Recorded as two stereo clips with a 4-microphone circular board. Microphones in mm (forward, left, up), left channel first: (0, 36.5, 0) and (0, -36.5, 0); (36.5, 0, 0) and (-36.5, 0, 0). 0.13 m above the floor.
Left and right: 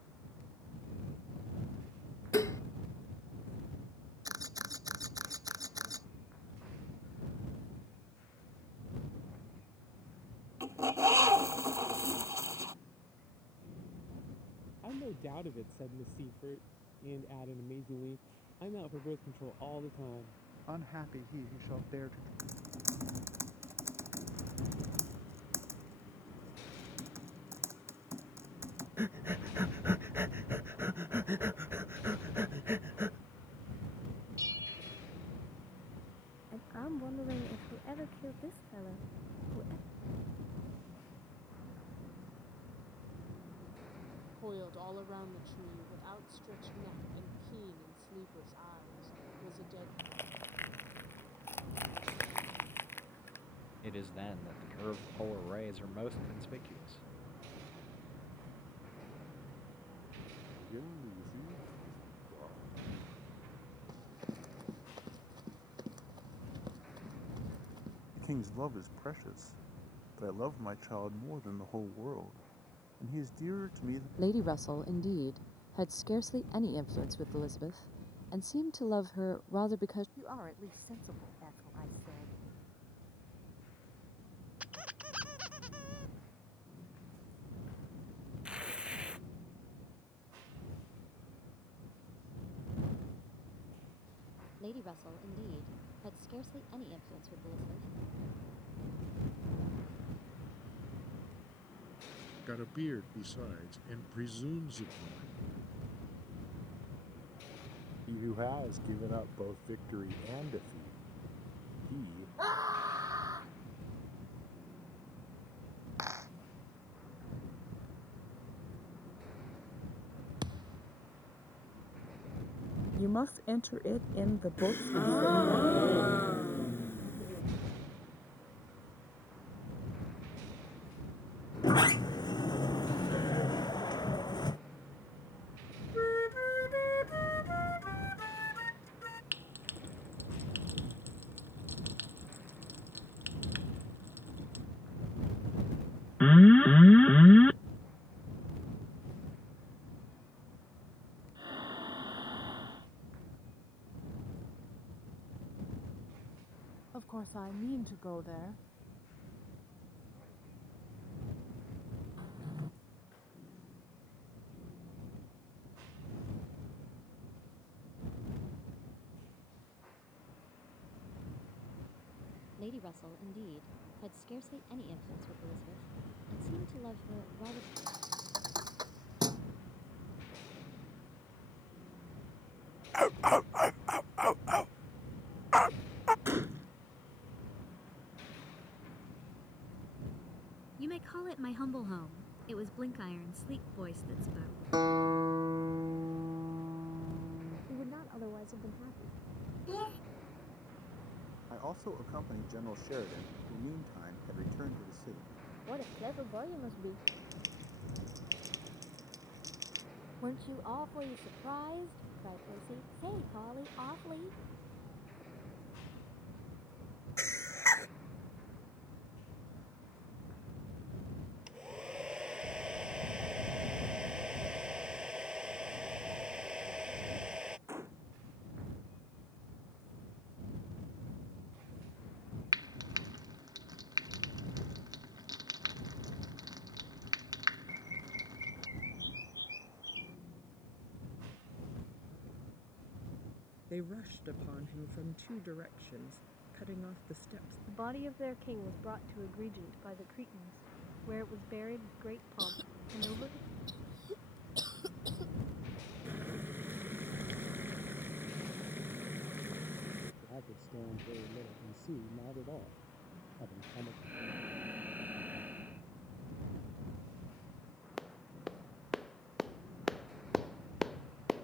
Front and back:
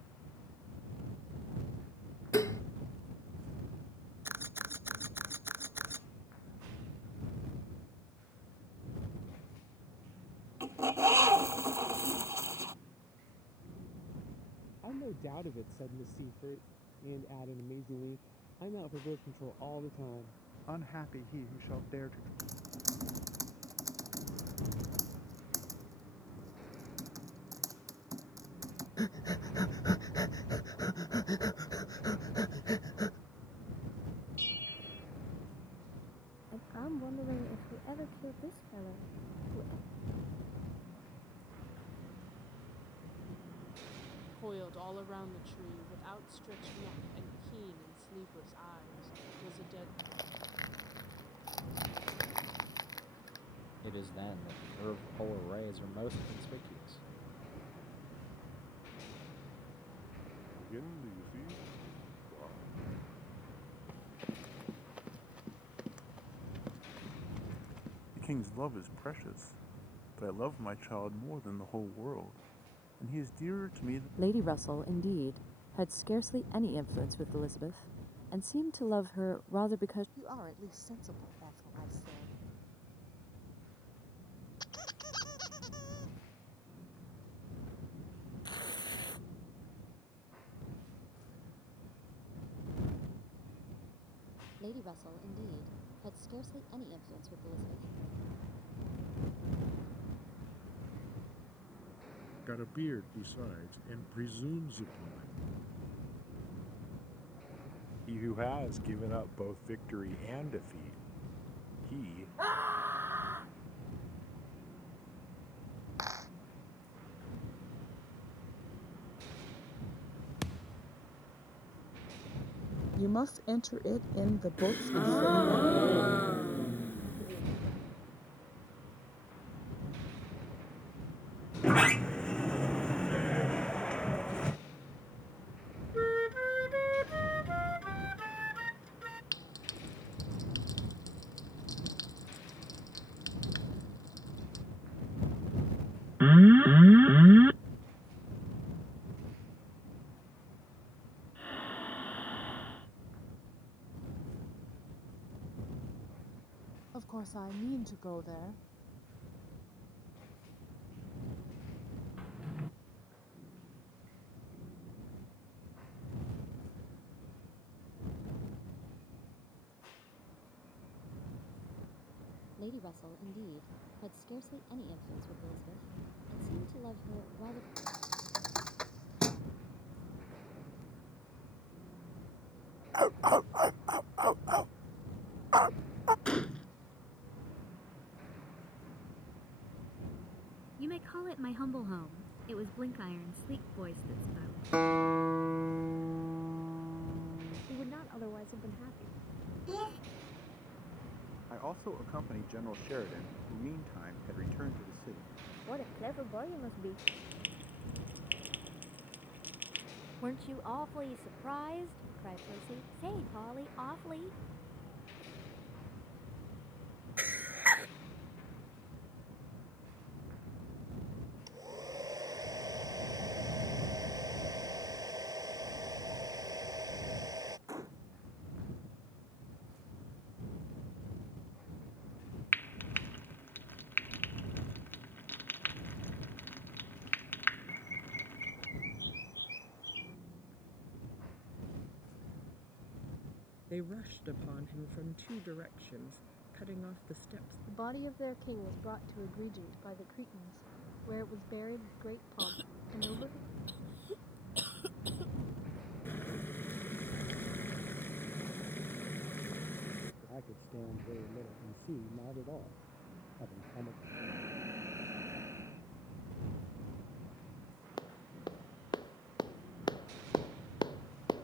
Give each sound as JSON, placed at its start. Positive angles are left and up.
{"t": 2.3, "sound": "dishes clattering", "azimuth_deg": 45}
{"t": 4.2, "sound": "a camera shutter", "azimuth_deg": -125}
{"t": 10.6, "sound": "a bird", "azimuth_deg": -135}
{"t": 14.8, "sound": "a man speaking", "azimuth_deg": 35}
{"t": 20.7, "sound": "a man speaking", "azimuth_deg": -50}
{"t": 22.4, "sound": "typing on a keyboard", "azimuth_deg": -145}
{"t": 29.0, "sound": "breathing", "azimuth_deg": -35}
{"t": 34.4, "sound": "a bell", "azimuth_deg": -50}
{"t": 36.5, "sound": "a woman speaking", "azimuth_deg": 25}
{"t": 44.4, "sound": "a woman speaking", "azimuth_deg": -95}
{"t": 50.0, "sound": "crushing", "azimuth_deg": 30}
{"t": 53.8, "sound": "a man speaking", "azimuth_deg": 10}
{"t": 60.6, "sound": "a man speaking", "azimuth_deg": -70}
{"t": 63.9, "sound": "running footsteps", "azimuth_deg": -115}
{"t": 68.2, "sound": "a man speaking", "azimuth_deg": -60}
{"t": 74.2, "sound": "a woman speaking", "azimuth_deg": 55}
{"t": 80.2, "sound": "a woman speaking", "azimuth_deg": -160}
{"t": 84.6, "sound": "a squeak", "azimuth_deg": -20}
{"t": 88.5, "sound": "tearing paper", "azimuth_deg": -15}
{"t": 94.6, "sound": "a woman speaking", "azimuth_deg": -165}
{"t": 102.5, "sound": "a man speaking", "azimuth_deg": 5}
{"t": 108.1, "sound": "a man speaking", "azimuth_deg": -85}
{"t": 112.4, "sound": "a scream", "azimuth_deg": -125}
{"t": 116.0, "sound": "a dropped coin", "azimuth_deg": -140}
{"t": 120.4, "sound": "a thud", "azimuth_deg": -90}
{"t": 123.0, "sound": "a woman speaking", "azimuth_deg": 30}
{"t": 124.6, "sound": "a gasp", "azimuth_deg": 50}
{"t": 131.5, "sound": "a sliding door", "azimuth_deg": 75}
{"t": 135.9, "sound": "a flute", "azimuth_deg": 110}
{"t": 139.3, "sound": "frying", "azimuth_deg": -35}
{"t": 146.2, "sound": "an alarm", "azimuth_deg": 145}
{"t": 151.3, "sound": "breathing", "azimuth_deg": -70}
{"t": 156.9, "sound": "a woman speaking", "azimuth_deg": 20}
{"t": 162.2, "sound": "a drawer", "azimuth_deg": -105}
{"t": 172.6, "sound": "a woman speaking", "azimuth_deg": 10}
{"t": 177.8, "sound": "a thud", "azimuth_deg": -80}
{"t": 182.9, "sound": "a dog barking", "azimuth_deg": 180}
{"t": 186.2, "sound": "a gunshot", "azimuth_deg": -70}
{"t": 190.8, "sound": "a woman speaking", "azimuth_deg": -175}
{"t": 194.7, "sound": "a guitar", "azimuth_deg": -110}
{"t": 197.7, "sound": "a woman speaking", "azimuth_deg": -70}
{"t": 199.7, "sound": "a child speaking", "azimuth_deg": 120}
{"t": 201.5, "sound": "a man speaking", "azimuth_deg": -110}
{"t": 205.7, "sound": "a woman speaking", "azimuth_deg": -55}
{"t": 207.1, "sound": "frying", "azimuth_deg": -120}
{"t": 210.2, "sound": "a woman speaking", "azimuth_deg": -95}
{"t": 217.2, "sound": "breathing", "azimuth_deg": 125}
{"t": 221.5, "sound": "a hair dryer", "azimuth_deg": -165}
{"t": 227.7, "sound": "a gunshot", "azimuth_deg": -140}
{"t": 232.5, "sound": "frying", "azimuth_deg": -65}
{"t": 237.7, "sound": "a bird", "azimuth_deg": -50}
{"t": 243.7, "sound": "a woman speaking", "azimuth_deg": -130}
{"t": 247.7, "sound": "a woman speaking", "azimuth_deg": -30}
{"t": 252.4, "sound": "a cough", "azimuth_deg": -120}
{"t": 256.1, "sound": "boiling", "azimuth_deg": -45}
{"t": 260.2, "sound": "a man speaking", "azimuth_deg": 60}
{"t": 264.0, "sound": "breathing", "azimuth_deg": -150}
{"t": 268.0, "sound": "a clap", "azimuth_deg": 5}